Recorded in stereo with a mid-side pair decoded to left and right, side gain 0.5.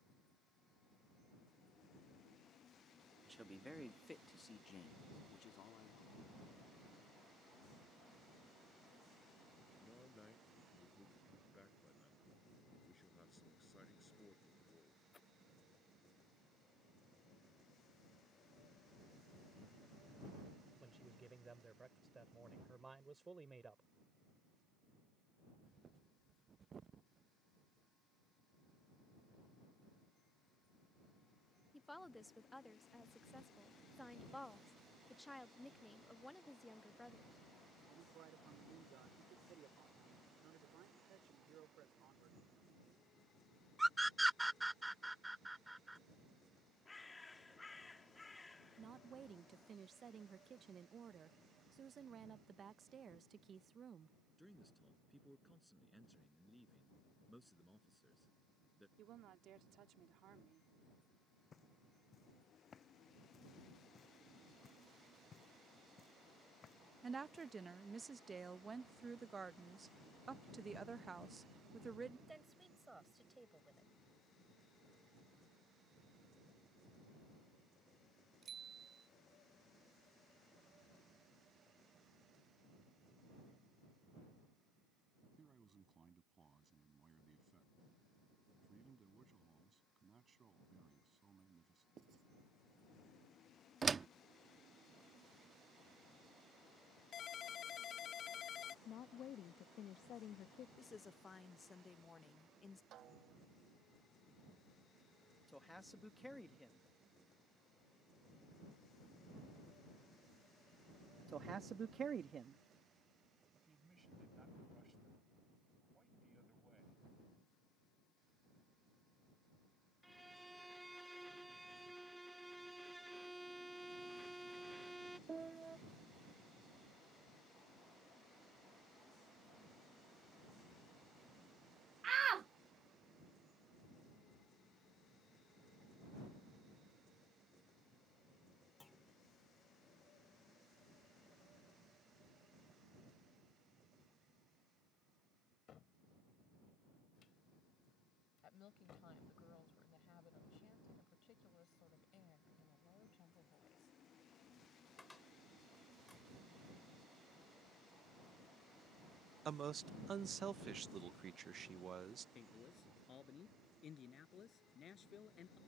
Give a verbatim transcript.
She'll be very fit to see Jane, which is all I want. Tomorrow night, we hope to be back by night. We shall have some exciting sport on the board. When she was giving them their breakfast that morning, her mind was fully made up. He followed this with others as successful, signed Balls, the child's nickname of one of his younger brothers. Once bright upon the moon god, he took pity upon him, and under divine protection, the hero pressed onward. Not waiting to finish setting her kitchen in order, Susan ran up the back stairs to Keith's room. During this talk, people were constantly entering and leaving, most of them officers. The you will not dare to touch me to harm me. And after dinner, Missus Dale went through the gardens, up to the other house, with a written and sweet sauce to table with it. Here I was inclined to pause and admire the effect. For even the Winchell halls could not show bearing so magnificent. Not waiting to finish setting her kitchen. This is a fine Sunday morning. In so Hassebu carried him. So Hassebu carried him. But the admission did not rush them. Quite the other way. At milking time, the girls were in the habit of chanting a particular sort of air in a low, gentle voice. A most unselfish little creature she was. Saint Louis, Albany, Indianapolis, Nashville, and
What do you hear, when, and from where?
3.2 s a man speaking: 20° right; by 6.2 s 80° left
9.8 s a man speaking: 20° left
15.1 s footsteps: 30° left
20.8 s a man speaking: 25° right
25.4 s breathing: 40° right
31.7 s a woman speaking: 10° left
37.9 s a man speaking: 70° right
43.8 s a scream: 10° right
46.9 s a bird: 20° left
48.8 s a woman speaking: 45° right
54.4 s a man speaking: straight ahead
59.0 s a woman speaking: 70° right
61.5 s footsteps: 40° left
67.0 s a woman speaking: 30° right
72.3 s a woman speaking: 15° right
78.4 s a bicycle bell: 45° right
85.4 s a man speaking: 35° right
92.0 s writing: 55° right
93.8 s a door slam: 35° right
97.1 s a ringtone: 55° left
98.8 s a woman speaking: 65° left
100.8 s a woman speaking: 35° left
102.9 s a snare drum: 60° right
105.5 s a man speaking: 5° left
111.3 s a man speaking: 45° right
113.5 s a man speaking: 25° right
120.0 s a violin: 5° right
125.3 s a piano: 35° right
132.0 s a shout: 50° right
138.8 s a clunk: 15° left
145.7 s a cupboard door: 55° left
148.4 s a woman speaking: 65° left
155.0 s a cupboard door: 15° left
159.4 s a man speaking: 50° right
162.3 s a man speaking: 50° left